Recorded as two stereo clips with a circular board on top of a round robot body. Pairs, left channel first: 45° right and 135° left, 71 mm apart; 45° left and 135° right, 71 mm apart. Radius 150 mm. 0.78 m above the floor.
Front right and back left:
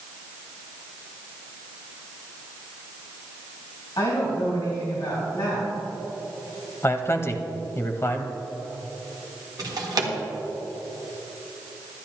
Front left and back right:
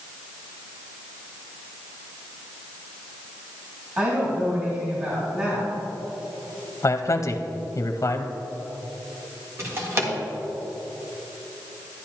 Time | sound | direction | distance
4.0 | a woman speaking | 80° right | 3 m
6.8 | a man speaking | 5° left | 0.7 m
9.6 | a drawer | 170° left | 1.5 m